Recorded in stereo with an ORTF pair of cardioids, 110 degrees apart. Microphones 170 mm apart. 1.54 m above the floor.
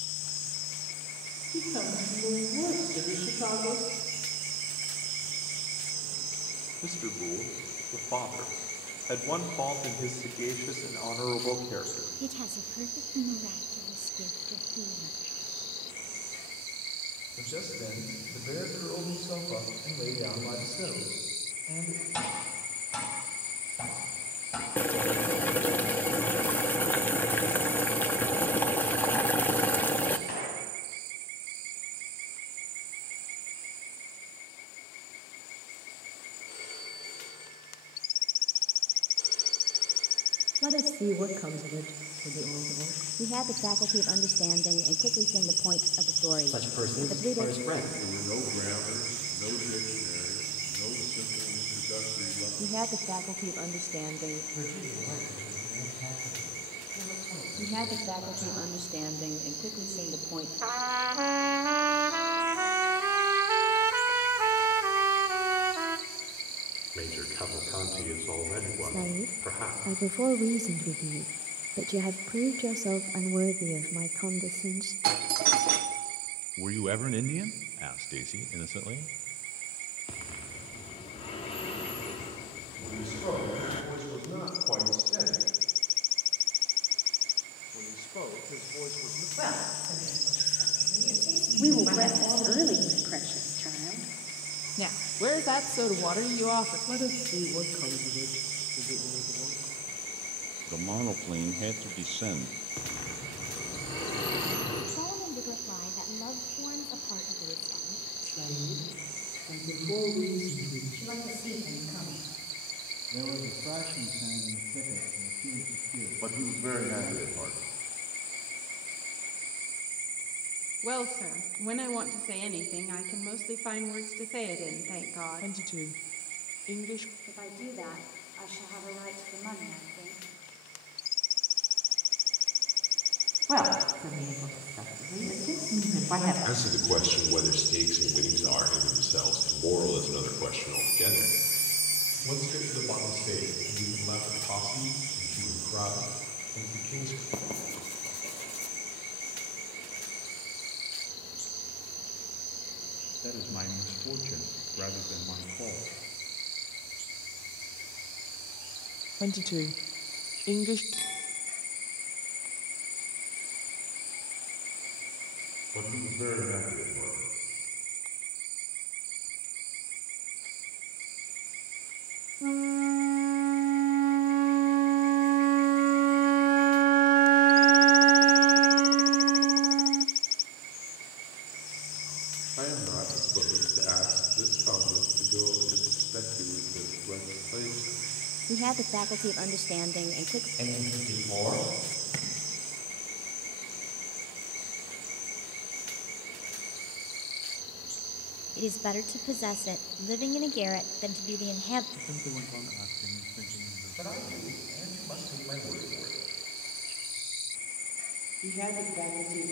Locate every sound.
1.5 s a woman speaking: 30° left, 5 m
6.8 s a man speaking: 15° left, 3.5 m
12.2 s a woman speaking: 45° right, 0.9 m
17.4 s a man speaking: 30° left, 6.5 m
22.1 s tapping: 10° left, 9.5 m
24.8 s boiling: 10° left, 1.9 m
30.3 s a gunshot: 70° left, 5 m
36.5 s a phone ringing: 70° left, 5.5 m
40.6 s a woman speaking: 15° right, 2 m
43.2 s a woman speaking: 5° left, 0.9 m
46.5 s a man speaking: 30° left, 4.5 m
48.0 s a man speaking: 60° left, 3.5 m
52.6 s a woman speaking: 15° right, 1.7 m
54.5 s a man speaking: 35° left, 7.5 m
57.6 s a woman speaking: 5° right, 3 m
60.6 s a trumpet: 15° right, 1.5 m
67.0 s a man speaking: 10° left, 6 m
68.8 s a woman speaking: 20° right, 1.2 m
75.0 s a doorbell: 65° right, 1.2 m
76.6 s a man speaking: 50° right, 0.8 m
80.1 s breathing: 35° left, 2.5 m
82.8 s a man speaking: 35° left, 8 m
87.7 s a man speaking: 60° left, 2 m
89.4 s a woman speaking: 70° left, 7 m
91.6 s a woman speaking: 5° left, 4.5 m
94.8 s a woman speaking: 30° left, 1.6 m
96.9 s a woman speaking: 10° left, 3 m
100.7 s a man speaking: 40° right, 1.0 m
102.8 s breathing: 30° left, 4.5 m
104.9 s a woman speaking: 40° left, 2.5 m
108.2 s a woman speaking: 40° left, 5.5 m
110.9 s a woman speaking: 30° left, 10 m
113.1 s a man speaking: 30° right, 2.5 m
116.2 s a man speaking: 5° left, 3 m
120.8 s a woman speaking: straight ahead, 2.5 m
125.4 s a woman speaking: 25° left, 0.9 m
127.3 s a woman speaking: 10° left, 4.5 m
133.5 s a woman speaking: 10° right, 4 m
136.4 s a man speaking: 40° left, 4 m
140.7 s a scream: 40° left, 2 m
142.2 s a man speaking: 50° left, 7 m
147.3 s writing: 40° left, 3.5 m
153.2 s a man speaking: 70° left, 2.5 m
159.2 s a woman speaking: 25° left, 0.5 m
160.9 s a clink: 45° left, 5 m
165.7 s a man speaking: 55° left, 5 m
172.4 s a flute: 60° right, 0.5 m
182.6 s a man speaking: 55° left, 4.5 m
188.5 s a woman speaking: 65° right, 0.7 m
190.6 s a man speaking: 50° left, 8.5 m
192.1 s tapping: 20° left, 3.5 m
198.6 s a woman speaking: 50° left, 0.8 m
201.9 s a man speaking: 55° left, 2.0 m
204.0 s a man speaking: 15° left, 8.5 m
208.4 s a woman speaking: 55° left, 5 m